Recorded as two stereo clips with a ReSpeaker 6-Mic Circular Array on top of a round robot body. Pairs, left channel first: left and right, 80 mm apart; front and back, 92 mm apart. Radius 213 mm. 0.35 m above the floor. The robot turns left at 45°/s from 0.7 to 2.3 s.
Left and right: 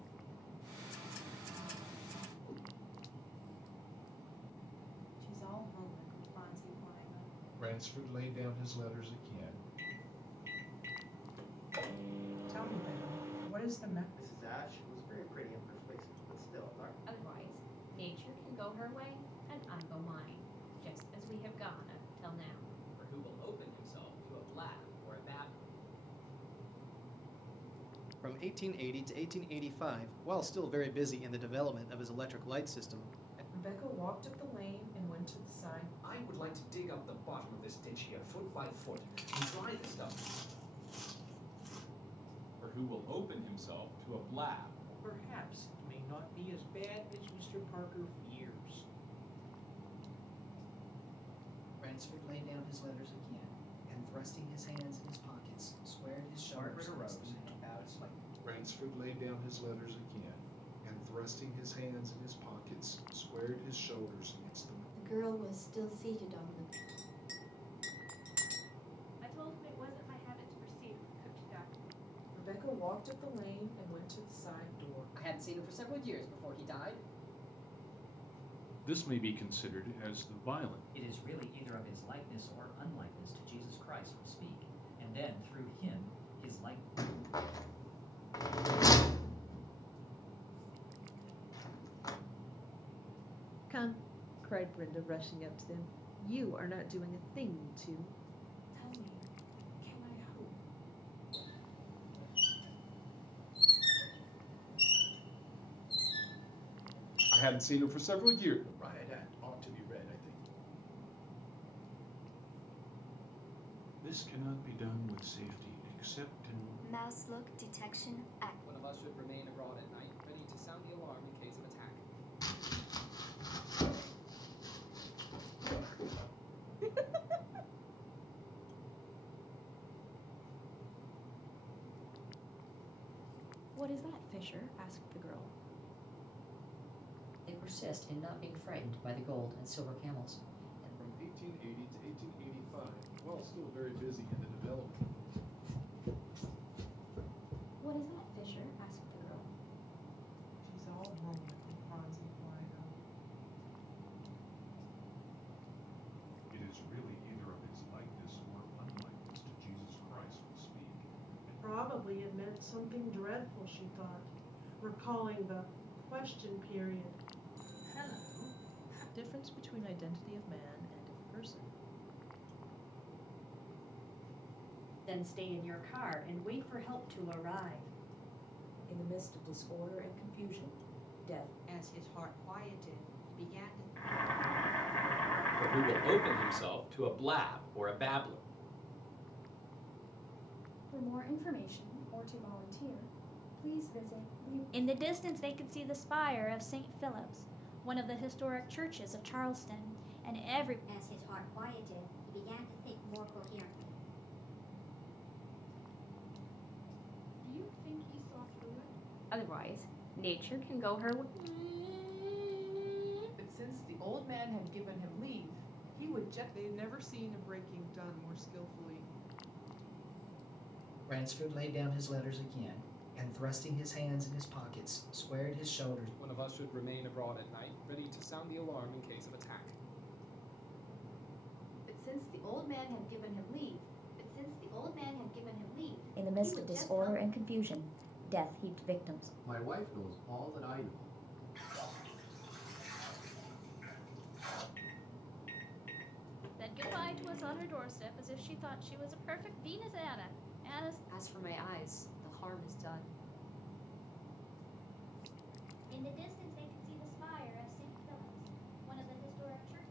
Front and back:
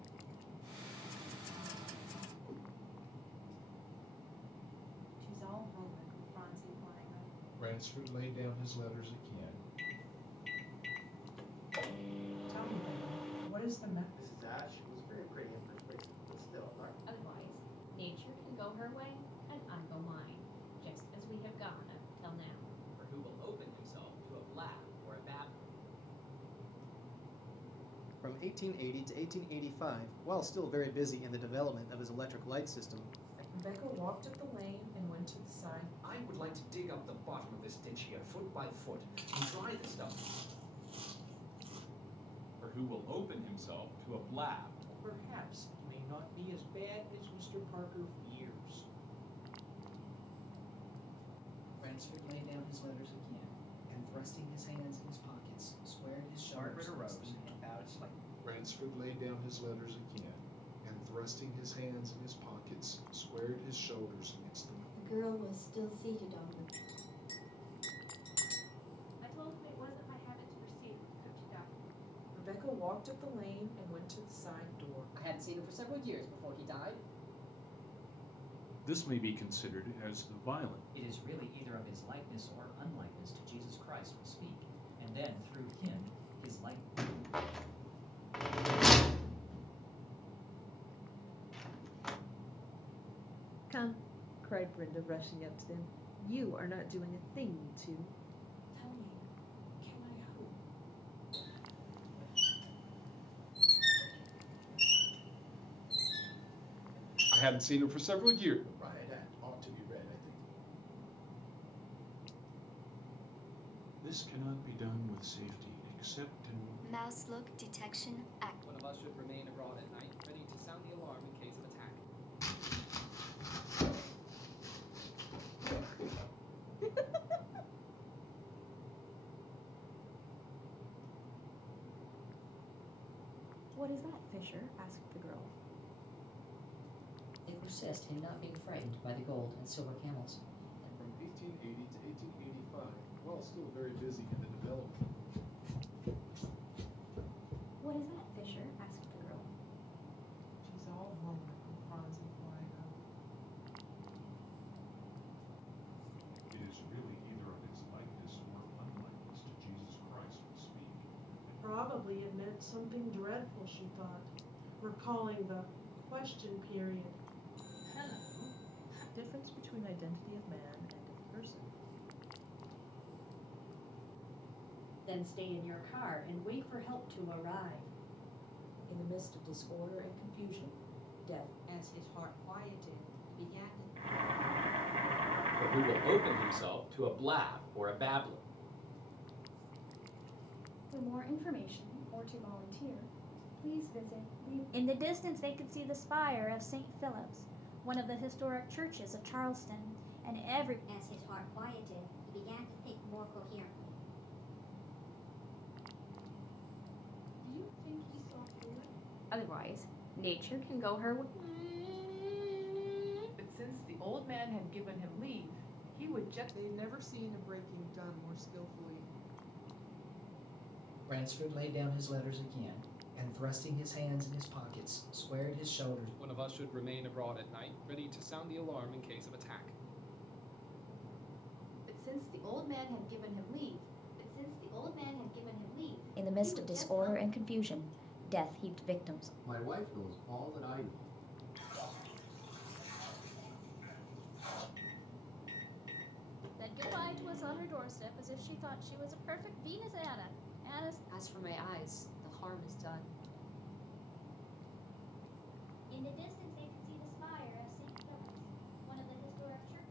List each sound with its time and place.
2.5 s a cat meowing: 75° left, 1.6 m
5.2 s a woman speaking: 115° left, 2 m
7.6 s a man speaking: 10° right, 3 m
9.8 s a microwave: 85° right, 1.1 m
12.5 s a woman speaking: 10° left, 2.5 m
14.2 s a man speaking: 40° left, 3 m
17.1 s a woman speaking: 10° left, 2.5 m
23.0 s a man speaking: 135° left, 2 m
28.2 s a man speaking: straight ahead, 0.9 m
33.5 s a woman speaking: 155° left, 1.8 m
36.0 s a man speaking: 135° left, 2 m
39.2 s chewing: straight behind, 0.9 m
42.6 s a man speaking: 125° right, 1.4 m
45.0 s a man speaking: 155° left, 1.5 m
51.8 s a man speaking: 5° left, 2.5 m
56.5 s a man speaking: 75° left, 1.5 m
58.4 s a man speaking: 140° right, 1.4 m
65.0 s a woman speaking: straight ahead, 1.8 m
66.7 s a clink: 15° right, 1.9 m
69.2 s a woman speaking: 10° right, 2 m
72.3 s a woman speaking: 90° left, 1.8 m
75.2 s a man speaking: 170° left, 1.5 m
78.8 s a man speaking: 40° left, 0.9 m
80.9 s a man speaking: 150° left, 2 m
87.0 s a rattle: 85° left, 0.8 m
93.7 s a woman speaking: 35° left, 0.8 m
98.7 s a woman speaking: 35° left, 2.5 m
101.3 s a squeak: 85° left, 1.1 m
107.3 s a man speaking: 105° left, 1.1 m
108.7 s a man speaking: 160° left, 1.6 m
114.0 s a man speaking: 145° right, 1.5 m
116.8 s a woman speaking: 85° left, 1.0 m
118.7 s a man speaking: 55° left, 1.4 m
122.4 s chopping: 55° left, 0.9 m
126.8 s a giggle: 45° right, 0.7 m
133.8 s a woman speaking: 175° left, 0.9 m
137.5 s a man speaking: 10° right, 3 m
141.0 s a man speaking: 35° right, 1.1 m
143.9 s running footsteps: 10° right, 1.1 m; by 147.6 s 150° right, 1.4 m
147.8 s a woman speaking: 65° left, 1.5 m
150.6 s a woman speaking: 55° left, 2.5 m
156.5 s a man speaking: 25° left, 2.5 m
161.6 s a woman speaking: 155° right, 1.5 m
167.6 s a man speaking: 35° left, 1.7 m
169.2 s a woman speaking: 170° right, 1.0 m
175.1 s a woman speaking: 5° left, 2.5 m
178.9 s a woman speaking: 30° left, 1.7 m
181.7 s a woman speaking: 15° left, 1.9 m
184.0 s boiling: 160° left, 1.4 m
185.6 s a man speaking: straight behind, 1.5 m
190.9 s a woman speaking: 60° left, 1.7 m
194.7 s a woman speaking: straight behind, 0.9 m
200.9 s a woman speaking: 35° left, 2 m
207.3 s a woman speaking: 30° right, 1.8 m
209.3 s a woman speaking: 40° left, 1.1 m
211.3 s singing: 85° right, 0.8 m
213.4 s a woman speaking: 115° right, 1.5 m
216.5 s a woman speaking: 170° right, 1.0 m
221.1 s a man speaking: 170° left, 1.8 m
226.2 s a man speaking: 105° left, 1.1 m
231.9 s a woman speaking: 135° left, 1.3 m
234.2 s a woman speaking: 15° left, 2 m
236.2 s a woman speaking: 85° right, 0.8 m
239.4 s a man speaking: 25° left, 3 m
241.6 s a splash: straight ahead, 1.7 m
244.8 s a microwave: 145° left, 1.0 m
246.6 s a woman speaking: 165° right, 0.9 m
251.1 s a woman speaking: 40° left, 1.1 m
255.9 s a woman speaking: 10° right, 2.5 m